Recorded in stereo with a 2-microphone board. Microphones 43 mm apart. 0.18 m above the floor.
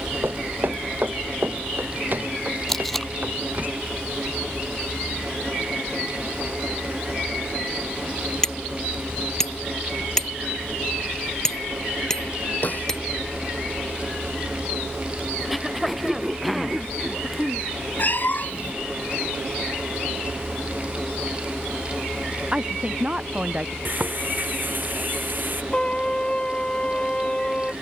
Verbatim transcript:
I should think not, Thorndyke.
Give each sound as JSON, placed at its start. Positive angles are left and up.
{"t": 0.2, "sound": "footsteps", "side_deg": -50}
{"t": 2.7, "sound": "tape being pulled", "side_deg": 5}
{"t": 8.4, "sound": "hammering", "side_deg": 10}
{"t": 12.6, "sound": "a snare drum", "side_deg": 40}
{"t": 15.4, "sound": "throat clearing", "side_deg": 0}
{"t": 18.0, "sound": "a cat meowing", "side_deg": 50}
{"t": 22.5, "sound": "a woman speaking", "side_deg": -25}
{"t": 23.9, "sound": "frying", "side_deg": -45}
{"t": 25.7, "sound": "a trumpet", "side_deg": 20}